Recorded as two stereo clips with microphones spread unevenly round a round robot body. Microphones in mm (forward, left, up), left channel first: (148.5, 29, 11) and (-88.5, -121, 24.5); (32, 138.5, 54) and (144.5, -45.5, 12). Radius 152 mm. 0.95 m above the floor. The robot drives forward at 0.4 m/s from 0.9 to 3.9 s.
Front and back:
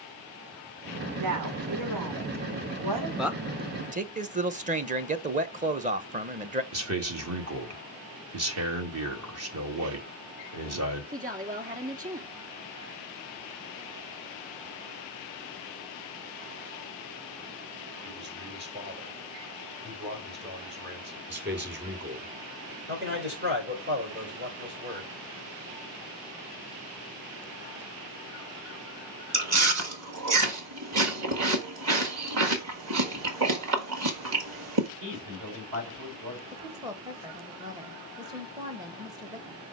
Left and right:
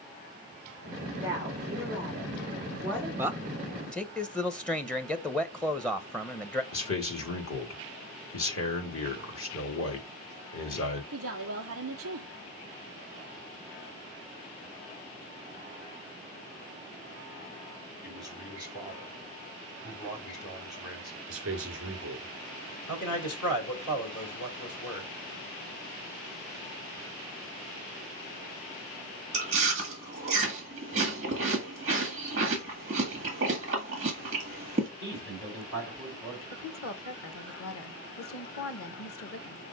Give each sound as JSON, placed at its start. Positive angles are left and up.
{"t": 1.1, "sound": "a woman speaking", "azimuth_deg": -130, "distance_m": 2.0}
{"t": 3.2, "sound": "a man speaking", "azimuth_deg": -50, "distance_m": 0.6}
{"t": 6.7, "sound": "a man speaking", "azimuth_deg": 165, "distance_m": 1.6}
{"t": 11.1, "sound": "a woman speaking", "azimuth_deg": -85, "distance_m": 1.8}
{"t": 18.0, "sound": "a man speaking", "azimuth_deg": 150, "distance_m": 3.0}
{"t": 21.3, "sound": "a man speaking", "azimuth_deg": -95, "distance_m": 1.9}
{"t": 22.9, "sound": "a man speaking", "azimuth_deg": 155, "distance_m": 3.5}
{"t": 29.3, "sound": "chewing", "azimuth_deg": -120, "distance_m": 1.7}
{"t": 35.0, "sound": "a man speaking", "azimuth_deg": -165, "distance_m": 4.5}
{"t": 36.5, "sound": "a woman speaking", "azimuth_deg": 135, "distance_m": 1.1}